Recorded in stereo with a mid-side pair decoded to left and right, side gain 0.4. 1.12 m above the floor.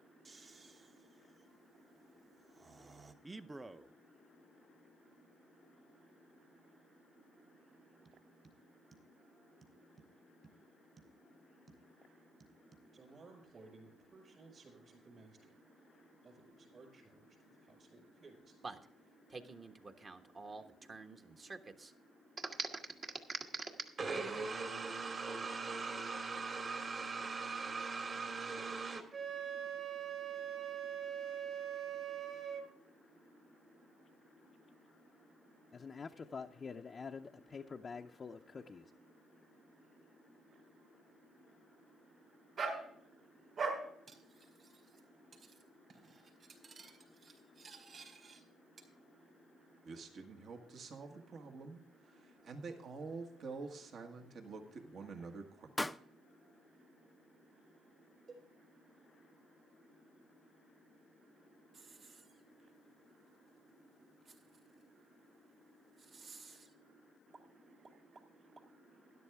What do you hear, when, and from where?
0.2 s snoring: 40° right, 1.2 m
3.2 s a man speaking: 20° right, 0.7 m
8.1 s tapping: 45° right, 3 m
12.9 s a man speaking: 45° right, 5 m
18.6 s a man speaking: 40° right, 1.3 m
22.4 s a clap: 45° right, 1.3 m
24.0 s a blender: 45° right, 2.5 m
29.1 s a flute: 65° right, 4.5 m
35.7 s a man speaking: 40° left, 0.6 m
42.6 s a dog barking: 60° right, 4.5 m
44.1 s cutlery clinking: 55° right, 4.5 m
49.9 s a man speaking: 60° right, 1.6 m
55.8 s a pop: 10° left, 0.5 m
58.3 s a cowbell: 60° right, 4 m
61.7 s a hiss: 55° right, 1.6 m
67.3 s a pop: 55° right, 1.6 m